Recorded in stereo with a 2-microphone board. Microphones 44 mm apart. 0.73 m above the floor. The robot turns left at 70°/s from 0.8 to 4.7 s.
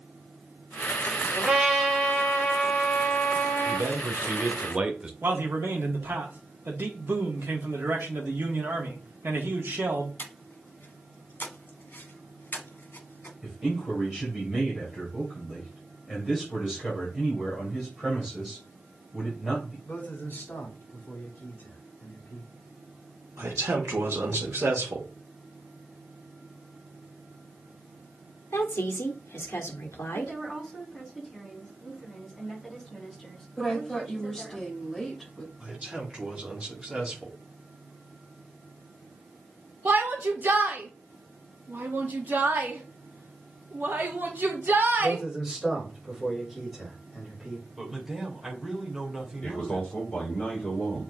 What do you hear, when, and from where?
1.4 s a trumpet: 150° right, 4.5 m; by 3.9 s 30° left, 4.5 m
3.6 s a man speaking: 80° right, 1.4 m; by 5.1 s 155° right, 1.4 m
5.2 s a man speaking: 60° right (ahead or behind), 1.8 m
10.2 s breathing: 50° left (ahead or behind), 1.0 m
13.4 s a man speaking: 10° right (ahead or behind), 3.5 m
19.9 s a man speaking: 50° left (ahead or behind), 2 m
23.4 s a man speaking: 75° right (ahead or behind), 2 m
28.5 s a woman speaking: 70° left (ahead or behind), 1.6 m
30.1 s a woman speaking: 10° left (ahead or behind), 5.5 m
33.6 s a woman speaking: 5° left (ahead or behind), 3.5 m
35.6 s a man speaking: 25° right (ahead or behind), 2 m
39.9 s a shout: 50° right (ahead or behind), 1.5 m
45.0 s a man speaking: 15° right (ahead or behind), 4.5 m
47.8 s a man speaking: 15° right (ahead or behind), 3 m
49.4 s a man speaking: 20° left (ahead or behind), 3.5 m